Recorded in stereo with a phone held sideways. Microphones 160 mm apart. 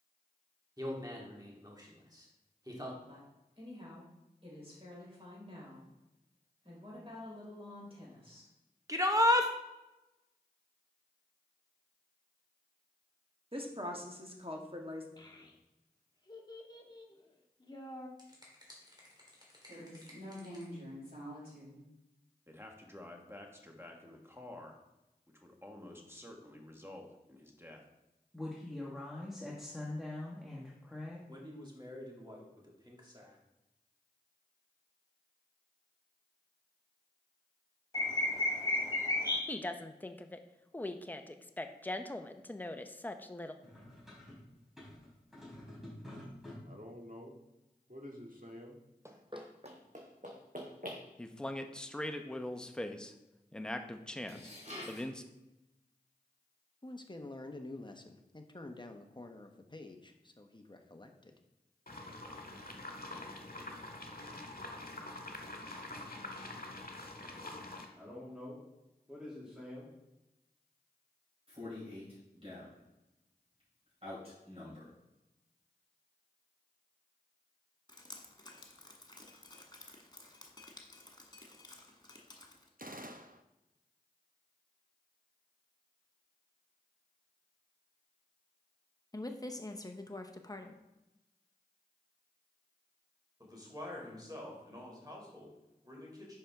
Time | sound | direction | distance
0.8 | a man speaking | 20° right (ahead or behind) | 1.7 m
3.1 | a woman speaking | 35° right (ahead or behind) | 4 m
8.9 | a shout | 20° right (ahead or behind) | 0.5 m
13.5 | a woman speaking | 35° right (ahead or behind) | 1.1 m
15.2 | a child speaking | 25° left (ahead or behind) | 0.9 m
18.2 | a finger snap | 25° right (ahead or behind) | 2.5 m
19.7 | a woman speaking | 55° right (ahead or behind) | 5 m
22.5 | a man speaking | 15° right (ahead or behind) | 1.3 m
28.3 | a woman speaking | centre (ahead or behind) | 1.3 m
31.3 | a man speaking | 25° right (ahead or behind) | 2 m
37.9 | a bird | 20° left (ahead or behind) | 2.0 m
39.5 | a woman speaking | 10° left (ahead or behind) | 0.6 m
43.6 | cutlery clinking | 5° right (ahead or behind) | 4 m
46.7 | a man speaking | 55° right (ahead or behind) | 1.7 m
49.0 | running footsteps | 15° right (ahead or behind) | 1.0 m
51.2 | a man speaking | 5° left (ahead or behind) | 0.7 m
54.3 | dishes clattering | 45° right (ahead or behind) | 3 m
56.8 | a man speaking | 25° left (ahead or behind) | 0.8 m
61.9 | boiling | 65° left (ahead or behind) | 1.2 m
68.0 | a man speaking | 5° right (ahead or behind) | 2.5 m
71.5 | a man speaking | 35° right (ahead or behind) | 4.5 m
77.9 | dripping | 25° left (ahead or behind) | 1.2 m
82.8 | a gunshot | 55° right (ahead or behind) | 0.6 m
89.1 | a woman speaking | 20° left (ahead or behind) | 0.7 m
93.4 | a man speaking | 25° right (ahead or behind) | 3 m